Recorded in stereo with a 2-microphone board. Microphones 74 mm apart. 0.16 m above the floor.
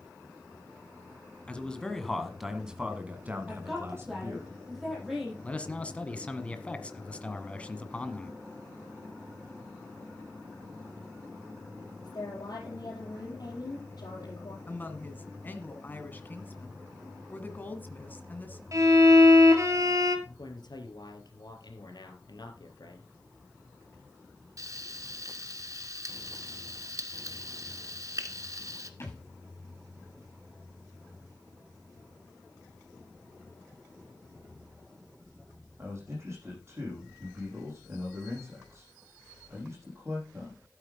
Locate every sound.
1.5 s a man speaking: 15° left (ahead or behind), 1.6 m; by 4.5 s 40° right (ahead or behind), 2.0 m
3.5 s a woman speaking: 5° right (ahead or behind), 7.5 m
5.4 s a man speaking: 15° left (ahead or behind), 1.4 m
12.0 s a woman speaking: 55° left (ahead or behind), 4.5 m
14.6 s a woman speaking: 25° left (ahead or behind), 1.6 m
18.7 s a violin: 45° right (ahead or behind), 1.8 m
20.3 s a man speaking: 65° left (ahead or behind), 3.5 m
24.6 s frying: 50° right (ahead or behind), 1.2 m
29.0 s a thud: 35° left (ahead or behind), 7.5 m
35.8 s a man speaking: 30° right (ahead or behind), 6.5 m